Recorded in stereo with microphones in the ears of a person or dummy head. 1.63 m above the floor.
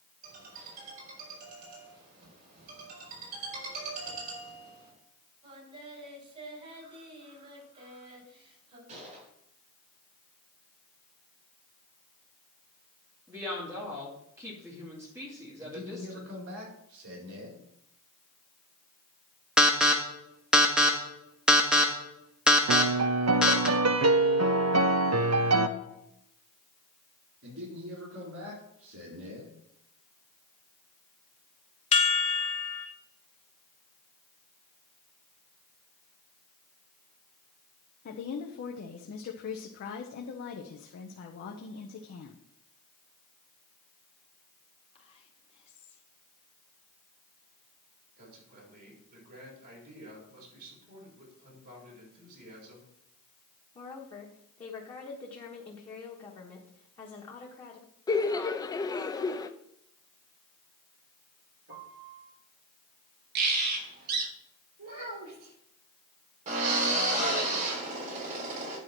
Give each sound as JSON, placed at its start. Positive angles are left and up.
{"t": 0.2, "sound": "a ringtone", "side_deg": -50, "distance_m": 5.0}
{"t": 5.4, "sound": "singing", "side_deg": -35, "distance_m": 4.5}
{"t": 8.9, "sound": "a gunshot", "side_deg": -40, "distance_m": 5.5}
{"t": 13.3, "sound": "a woman speaking", "side_deg": -15, "distance_m": 2.5}
{"t": 15.6, "sound": "a man speaking", "side_deg": -80, "distance_m": 4.0}
{"t": 19.6, "sound": "an alarm", "side_deg": 0, "distance_m": 1.0}
{"t": 22.7, "sound": "a piano", "side_deg": -75, "distance_m": 0.6}
{"t": 27.4, "sound": "a man speaking", "side_deg": -85, "distance_m": 4.0}
{"t": 31.9, "sound": "a chime", "side_deg": 40, "distance_m": 0.9}
{"t": 38.0, "sound": "a woman speaking", "side_deg": 65, "distance_m": 0.9}
{"t": 45.0, "sound": "whispering", "side_deg": 30, "distance_m": 2.5}
{"t": 48.2, "sound": "a man speaking", "side_deg": -55, "distance_m": 6.0}
{"t": 53.8, "sound": "a woman speaking", "side_deg": 30, "distance_m": 1.5}
{"t": 58.1, "sound": "laughter", "side_deg": 25, "distance_m": 0.7}
{"t": 61.7, "sound": "a piano", "side_deg": -75, "distance_m": 5.5}
{"t": 63.4, "sound": "a bird", "side_deg": -55, "distance_m": 1.9}
{"t": 64.8, "sound": "a child speaking", "side_deg": -85, "distance_m": 5.0}
{"t": 66.5, "sound": "a drill", "side_deg": -45, "distance_m": 3.5}